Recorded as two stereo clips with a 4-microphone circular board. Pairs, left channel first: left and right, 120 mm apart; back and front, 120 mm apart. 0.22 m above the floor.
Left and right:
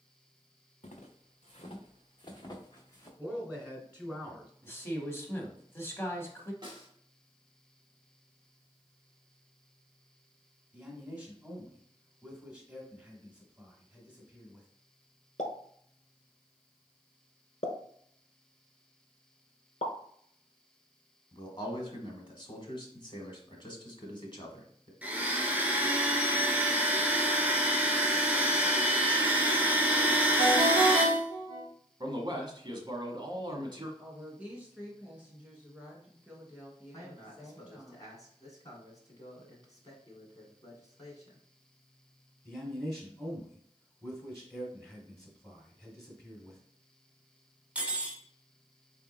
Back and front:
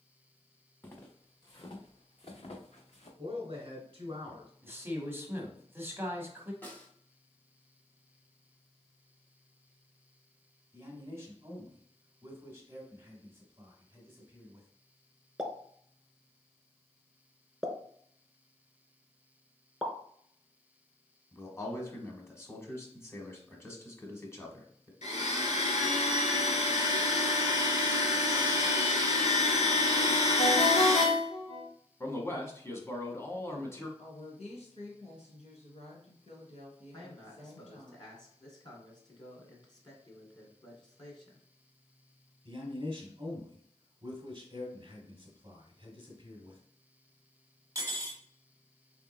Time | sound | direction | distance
0.8 | footsteps | 110° left | 1.4 m
3.2 | a man speaking | 5° left | 1.2 m
4.6 | a man speaking | 50° left | 1.0 m
6.6 | a snare drum | 110° right | 1.4 m
10.7 | a man speaking | 25° right | 1.3 m
15.4 | a pop | 90° left | 0.8 m
21.3 | a man speaking | 120° left | 1.4 m
25.0 | a blender | 165° right | 1.0 m
30.4 | a ringtone | 140° left | 1.6 m
32.0 | a man speaking | 120° right | 1.3 m
34.0 | a woman speaking | 165° right | 2 m
36.9 | a man speaking | 140° left | 1.9 m
42.5 | a man speaking | straight ahead | 1.4 m
47.8 | cutlery clinking | 20° right | 0.9 m